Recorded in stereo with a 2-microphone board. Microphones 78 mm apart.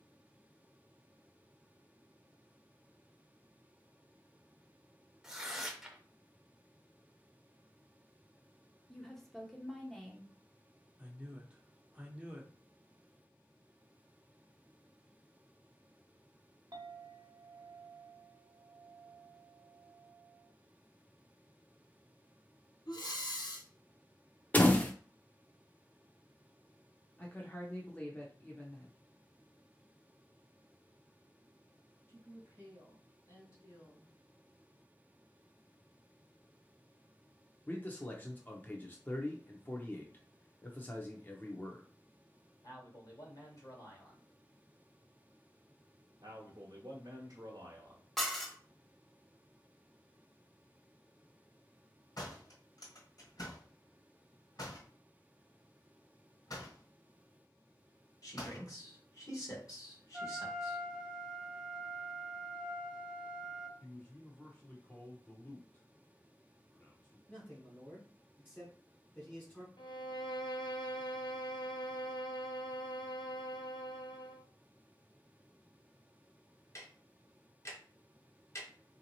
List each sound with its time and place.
5.2 s tearing paper: 5° right (ahead or behind), 0.6 m
8.9 s a woman speaking: 5° left (ahead or behind), 0.8 m
11.0 s a man speaking: 20° right (ahead or behind), 1.0 m
16.7 s a clink: 60° right (ahead or behind), 0.8 m
22.9 s breathing: 70° left (ahead or behind), 1.1 m
24.5 s a door slam: 20° left (ahead or behind), 0.6 m
27.2 s a woman speaking: 15° left (ahead or behind), 0.7 m
32.1 s a woman speaking: 40° left (ahead or behind), 1.9 m
37.7 s a man speaking: 25° left (ahead or behind), 0.7 m
42.6 s a man speaking: 55° left (ahead or behind), 1.9 m
46.2 s a man speaking: 55° right (ahead or behind), 1.2 m
48.2 s dishes clattering: 5° left (ahead or behind), 0.8 m
52.2 s a door slam: 60° left (ahead or behind), 1.3 m
58.2 s a man speaking: 50° left (ahead or behind), 1.8 m
60.1 s a trumpet: centre (ahead or behind), 1.1 m
63.8 s a man speaking: 20° left (ahead or behind), 0.9 m
67.3 s a man speaking: 25° left (ahead or behind), 1.8 m
69.8 s a violin: 80° left, 0.5 m
76.8 s ticking: 40° left (ahead or behind), 1.1 m